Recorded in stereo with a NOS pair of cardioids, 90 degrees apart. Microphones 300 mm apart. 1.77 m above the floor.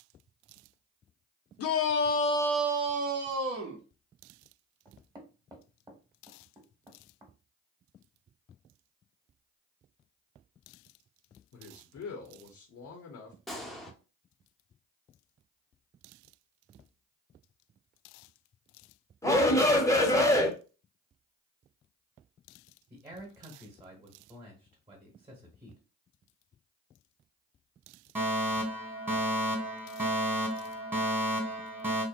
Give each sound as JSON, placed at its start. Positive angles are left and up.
{"t": 1.6, "sound": "a shout", "azimuth_deg": 55, "distance_m": 0.7}
{"t": 4.8, "sound": "knocking", "azimuth_deg": -15, "distance_m": 1.2}
{"t": 11.5, "sound": "a man speaking", "azimuth_deg": 65, "distance_m": 0.8}
{"t": 13.5, "sound": "a gunshot", "azimuth_deg": 0, "distance_m": 0.7}
{"t": 19.2, "sound": "a shout", "azimuth_deg": 10, "distance_m": 0.8}
{"t": 22.9, "sound": "a man speaking", "azimuth_deg": -15, "distance_m": 1.2}
{"t": 28.1, "sound": "a fire alarm", "azimuth_deg": -5, "distance_m": 1.2}